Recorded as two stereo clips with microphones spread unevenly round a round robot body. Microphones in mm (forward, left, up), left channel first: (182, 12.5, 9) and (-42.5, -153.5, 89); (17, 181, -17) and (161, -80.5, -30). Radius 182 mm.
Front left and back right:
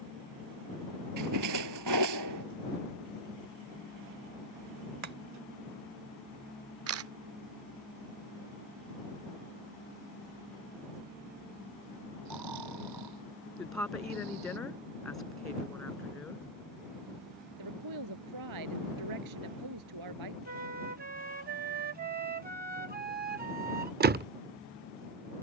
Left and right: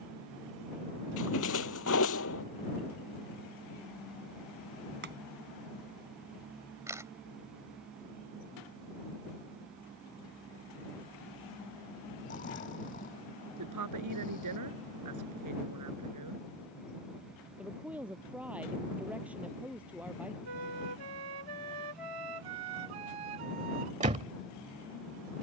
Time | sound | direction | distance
1.2 | a splash | 175° left | ?
5.0 | chopping | 120° right | ?
6.9 | a camera shutter | 130° right | ?
12.2 | snoring | 170° right | ?
13.6 | a woman speaking | 50° right | ?
17.6 | a woman speaking | 150° right | ?
20.4 | a flute | 80° right | ?
24.0 | a door slam | 90° right | ?